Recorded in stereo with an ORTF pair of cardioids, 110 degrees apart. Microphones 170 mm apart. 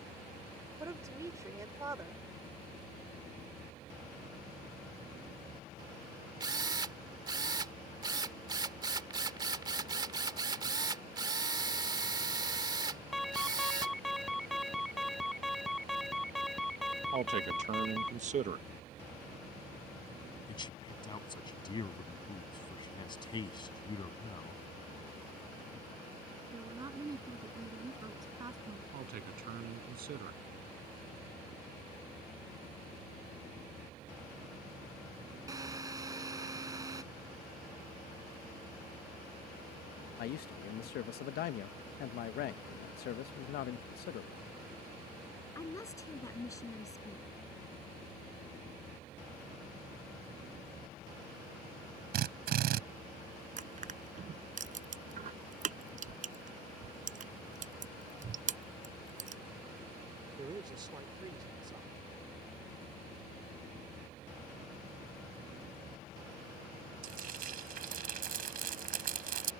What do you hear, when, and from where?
0.8 s a woman speaking: 20° right
6.4 s a drill: 25° right
13.1 s an alarm: straight ahead
17.1 s a man speaking: 45° right
20.5 s a man speaking: 25° left
26.5 s a woman speaking: 25° right
28.9 s a man speaking: 60° right
35.5 s a drill: 20° right
40.2 s a man speaking: 65° left
45.5 s a woman speaking: 20° left
52.1 s a drill: 70° right
53.6 s crushing: 50° right
60.4 s a man speaking: 25° right
67.0 s frying: 60° right